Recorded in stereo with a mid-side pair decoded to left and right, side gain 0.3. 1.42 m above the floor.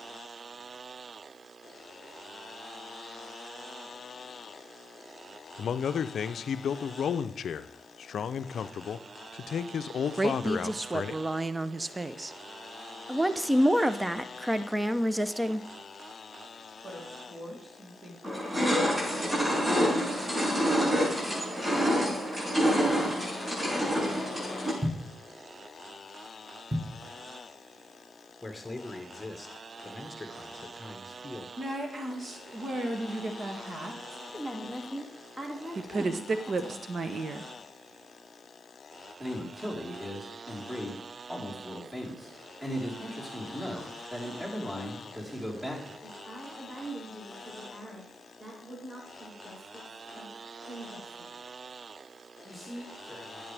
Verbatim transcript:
Among other things, he built a rolling chair, strong and comfortable, to take his old Great father out. Great beads of sweat were lying on his face. I want to see more of that, cried Graham, resisting. But of course, you think... Where slavery exists, the master class at times feel... May I ask, where did you get that hat? The man left me out of my He put his thick lips to my ear. The name of Killy is, in Bree, almost world famous. And it is interesting to know that in every line does he go back to it. I abandoned you to the Arab. That would not be justice, but injustice. You see,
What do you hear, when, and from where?
5.6 s a man speaking: 70° left, 0.5 m
10.2 s a woman speaking: 30° right, 0.6 m
13.1 s a woman speaking: 15° right, 0.7 m
16.8 s a woman speaking: 40° right, 3.5 m
18.2 s crushing: 45° right, 7 m
24.8 s a thud: 15° right, 4.5 m
28.4 s a man speaking: 5° left, 1.5 m
31.6 s a woman speaking: 55° right, 2 m
34.3 s a woman speaking: 35° right, 2.5 m
35.8 s a woman speaking: 60° right, 0.9 m
39.2 s a man speaking: 20° right, 4 m
46.0 s a woman speaking: 55° right, 7 m
52.5 s a man speaking: 35° right, 3 m